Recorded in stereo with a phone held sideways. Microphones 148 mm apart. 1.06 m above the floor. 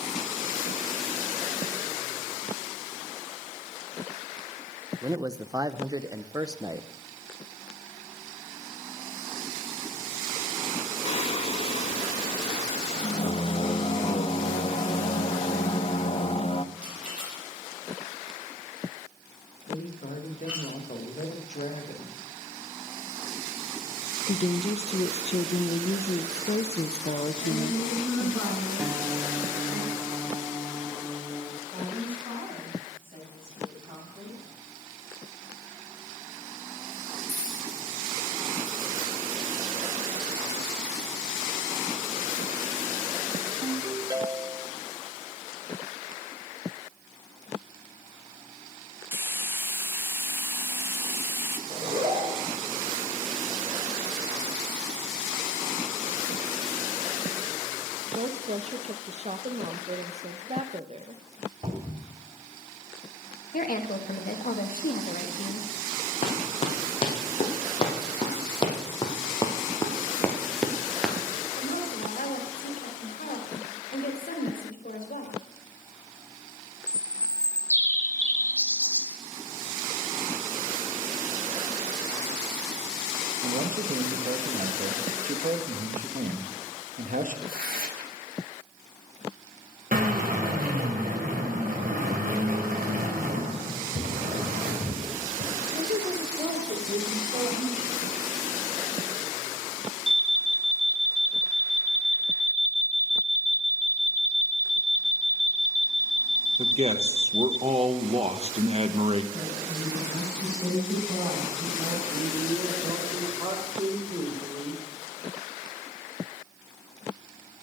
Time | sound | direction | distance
5.0 | a man speaking | 25° right (ahead or behind) | 0.5 m
11.1 | singing | 40° left (ahead or behind) | 0.7 m
16.8 | a rattle | 10° right (ahead or behind) | 5 m
19.7 | a woman speaking | 60° left (ahead or behind) | 1.8 m
24.3 | a woman speaking | 45° left (ahead or behind) | 0.6 m
27.4 | a woman speaking | centre (ahead or behind) | 7 m
28.8 | a piano | 20° right (ahead or behind) | 0.8 m
31.7 | a woman speaking | 45° right (ahead or behind) | 7 m
37.3 | a clink | 75° right (ahead or behind) | 2.5 m
43.6 | a ringtone | 30° right (ahead or behind) | 1.1 m
49.1 | frying | 15° right (ahead or behind) | 0.6 m
51.7 | a zipper | 35° right (ahead or behind) | 6 m
58.1 | a woman speaking | 50° right (ahead or behind) | 1.0 m
61.6 | a cupboard door | 50° right (ahead or behind) | 3.5 m
63.5 | a woman speaking | 70° left (ahead or behind) | 1.6 m
66.2 | running footsteps | 40° left (ahead or behind) | 4.5 m
71.6 | a woman speaking | 85° left | 3 m
76.9 | a bird | 10° left (ahead or behind) | 0.6 m
83.4 | a man speaking | 65° right (ahead or behind) | 1.3 m
87.5 | tearing paper | 85° right | 1.7 m
89.9 | a drill | 70° right (ahead or behind) | 3 m
95.6 | a woman speaking | 75° right (ahead or behind) | 4 m
100.1 | an alarm | 30° left (ahead or behind) | 0.8 m
106.6 | a man speaking | 45° right (ahead or behind) | 0.9 m
109.3 | a woman speaking | 25° right (ahead or behind) | 6.5 m
112.0 | a man speaking | 40° right (ahead or behind) | 3 m